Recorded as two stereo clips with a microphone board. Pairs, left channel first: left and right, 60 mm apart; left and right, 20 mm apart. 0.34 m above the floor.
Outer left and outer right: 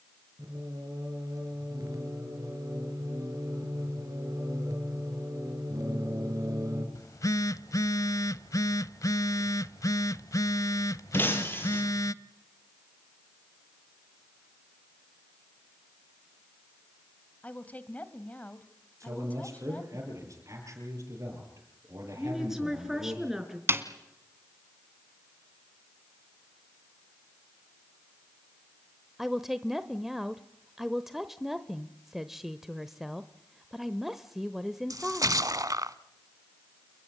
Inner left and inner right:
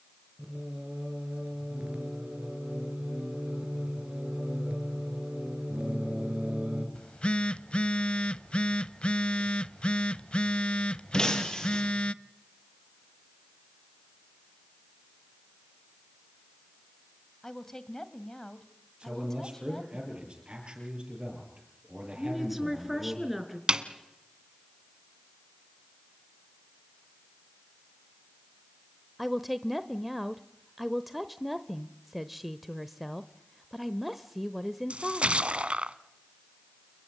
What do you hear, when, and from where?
0.4 s singing: 80° right, 5.5 m
7.0 s a phone buzzing: 65° left (ahead or behind), 0.6 m
11.1 s breaking glass: 40° left (ahead or behind), 6 m
17.4 s a woman speaking: 25° left (ahead or behind), 2 m
19.0 s a man speaking: 60° right (ahead or behind), 8 m
22.2 s a woman speaking: 10° right (ahead or behind), 5 m
23.7 s a snare drum: 45° right (ahead or behind), 2.0 m
29.2 s a woman speaking: 5° right (ahead or behind), 1.0 m
34.9 s a splash: 80° right, 0.7 m